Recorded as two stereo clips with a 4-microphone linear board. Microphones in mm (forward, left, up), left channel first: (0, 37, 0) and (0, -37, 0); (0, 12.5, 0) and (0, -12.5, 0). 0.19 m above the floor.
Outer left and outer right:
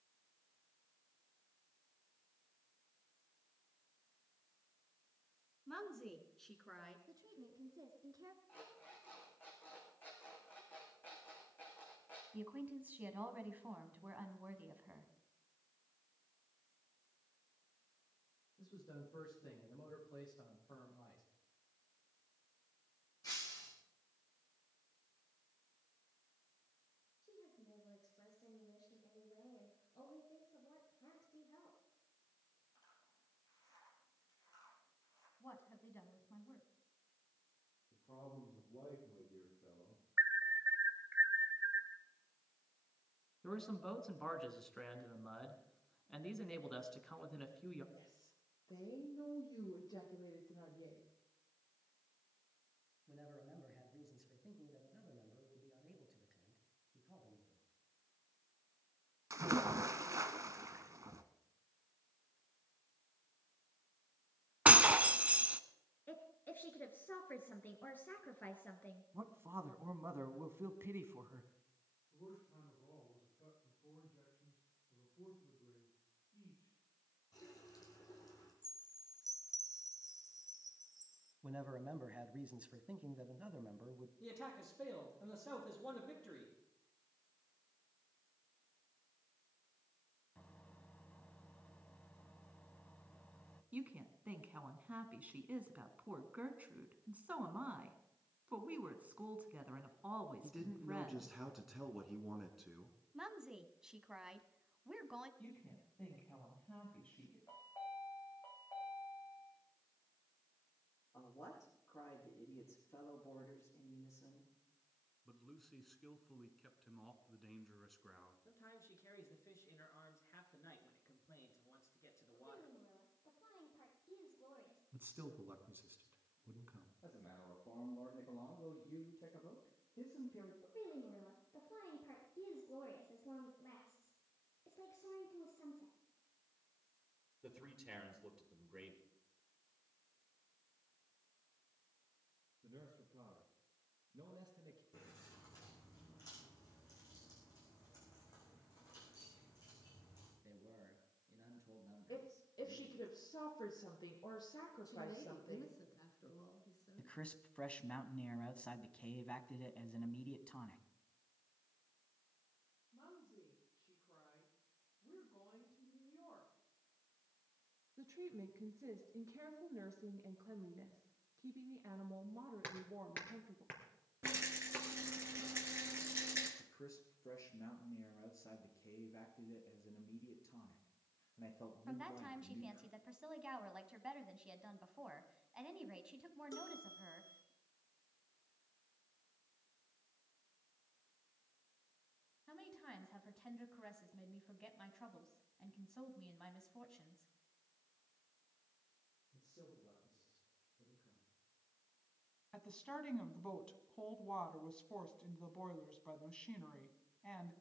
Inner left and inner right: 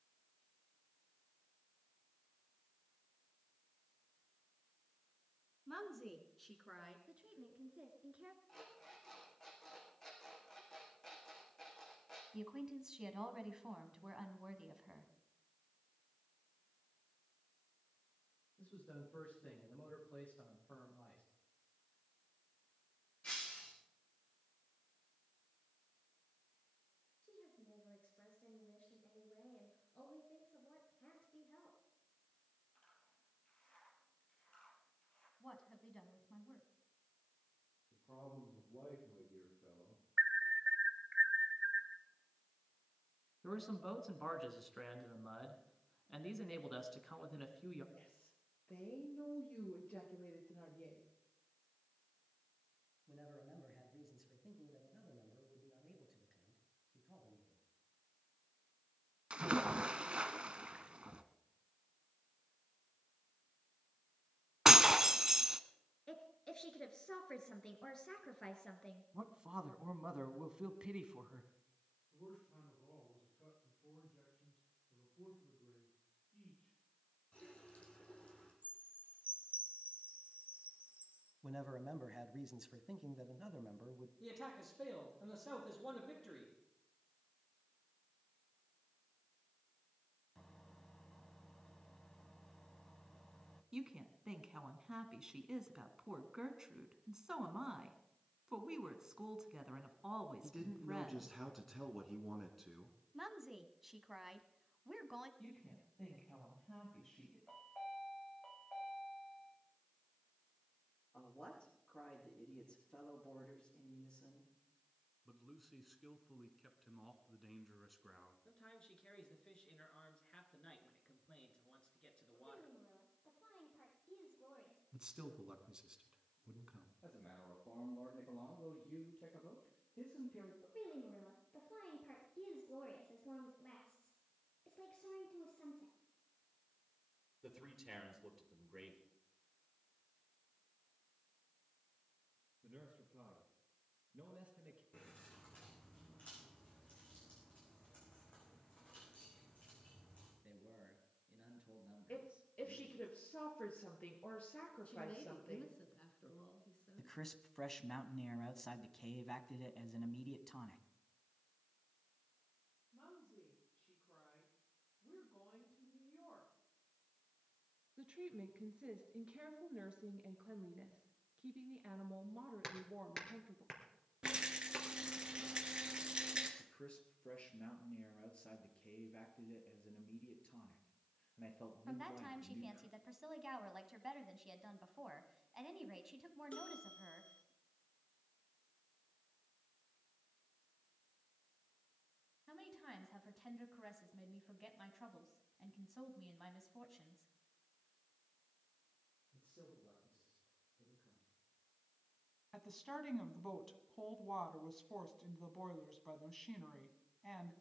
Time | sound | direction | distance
5.7 | a woman speaking | 5° left (ahead or behind) | 2 m
7.1 | a woman speaking | 60° right (ahead or behind) | 2.5 m
8.5 | an alarm clock | 25° left (ahead or behind) | 5 m
12.3 | a woman speaking | 25° right (ahead or behind) | 1.7 m
18.6 | a man speaking | 80° left | 8.5 m
23.2 | breaking glass | 55° left (ahead or behind) | 5 m
27.2 | a woman speaking | 60° left (ahead or behind) | 3.5 m
32.8 | a zipper | 65° left (ahead or behind) | 5 m
35.4 | a woman speaking | 35° left (ahead or behind) | 1.7 m
37.9 | a man speaking | 70° left (ahead or behind) | 6.5 m
40.2 | an alarm | 30° right (ahead or behind) | 2.5 m
43.4 | a man speaking | 5° left (ahead or behind) | 2.0 m
47.9 | a woman speaking | 70° left (ahead or behind) | 4.5 m
53.1 | a man speaking | 5° right (ahead or behind) | 4.5 m
59.3 | a splash | 45° right (ahead or behind) | 1.1 m
64.7 | breaking glass | 20° right (ahead or behind) | 0.8 m
66.1 | a woman speaking | 25° left (ahead or behind) | 2.5 m
69.1 | a man speaking | 35° right (ahead or behind) | 1.4 m
72.1 | a man speaking | 55° left (ahead or behind) | 6.5 m
77.3 | a running tap | 60° left (ahead or behind) | 5 m
78.6 | a chime | 65° right (ahead or behind) | 1.7 m
81.4 | a man speaking | 20° right (ahead or behind) | 1.0 m
84.2 | a man speaking | 20° left (ahead or behind) | 5.5 m
90.3 | a microwave | 20° left (ahead or behind) | 0.9 m
93.7 | a woman speaking | 20° right (ahead or behind) | 1.8 m
100.4 | a man speaking | centre (ahead or behind) | 1.7 m
103.1 | a woman speaking | 10° right (ahead or behind) | 1.1 m
105.4 | a woman speaking | 20° left (ahead or behind) | 5 m
107.5 | a chime | 45° left (ahead or behind) | 6.5 m
111.1 | a woman speaking | 45° left (ahead or behind) | 8.5 m
115.2 | a man speaking | centre (ahead or behind) | 2 m
118.5 | a man speaking | 40° left (ahead or behind) | 3 m
122.3 | a woman speaking | 80° left | 6.5 m
124.9 | a man speaking | 30° right (ahead or behind) | 2.0 m
127.0 | a man speaking | 60° left (ahead or behind) | 4 m
130.6 | a woman speaking | 45° left (ahead or behind) | 3 m
137.4 | a man speaking | 5° right (ahead or behind) | 4 m
142.6 | a man speaking | 70° right (ahead or behind) | 3.5 m
144.9 | keys jangling | 70° left (ahead or behind) | 8 m
150.4 | a man speaking | 45° right (ahead or behind) | 3.5 m
152.1 | a woman speaking | 70° left (ahead or behind) | 3.5 m
154.8 | a woman speaking | 55° left (ahead or behind) | 2 m
157.0 | a man speaking | 15° left (ahead or behind) | 1.0 m
162.9 | a woman speaking | 70° left (ahead or behind) | 6.5 m
168.0 | a woman speaking | 45° right (ahead or behind) | 2.5 m
172.6 | hammering | 25° left (ahead or behind) | 3.5 m
174.2 | a rattle | 35° right (ahead or behind) | 3 m
176.6 | a man speaking | 50° left (ahead or behind) | 3 m
181.9 | a woman speaking | 10° right (ahead or behind) | 1.5 m
186.5 | a bell | 55° left (ahead or behind) | 1.3 m
192.5 | a woman speaking | 10° left (ahead or behind) | 1.7 m
199.3 | a man speaking | 75° left (ahead or behind) | 7.5 m
202.5 | a woman speaking | 10° left (ahead or behind) | 1.5 m